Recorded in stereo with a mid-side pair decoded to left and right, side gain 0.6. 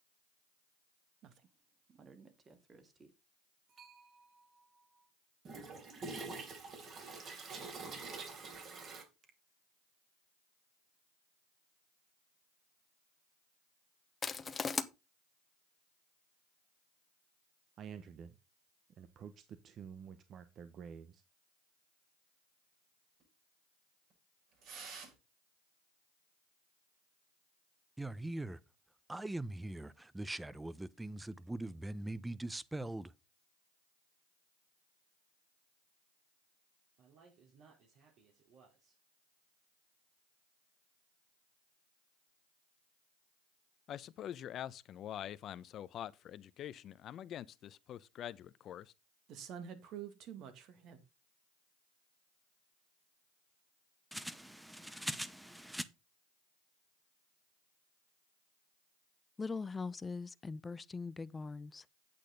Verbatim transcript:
Nothing, muttered Mitya through his teeth. I entered it and approached the tomb which marked their graves. We are here. I am here. The shadow of the things that would have been may be dispelled. My life is not as happy as it was. I suppose you're asking why, if I'm so hot for education, I'm against this postgraduate course. The sun had proved too much for him. Little houses and bursting big barns.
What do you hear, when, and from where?
1.2 s a woman speaking: 55° right, 1.3 m; by 3.2 s 25° right, 3 m
3.7 s a bell: 45° right, 3.5 m
5.5 s a toilet flushing: 45° right, 3 m
9.2 s a finger snap: 35° right, 1.6 m
14.2 s crushing: 25° left, 0.9 m
17.8 s a man speaking: 50° right, 0.9 m
23.2 s a splash: 65° right, 6.5 m
28.0 s a man speaking: 10° right, 0.6 m
37.0 s a man speaking: 70° right, 3.5 m
43.9 s a man speaking: 50° left, 0.7 m
49.3 s a woman speaking: 60° right, 2 m
54.1 s a bird: 5° right, 0.8 m
59.4 s a woman speaking: 20° left, 0.5 m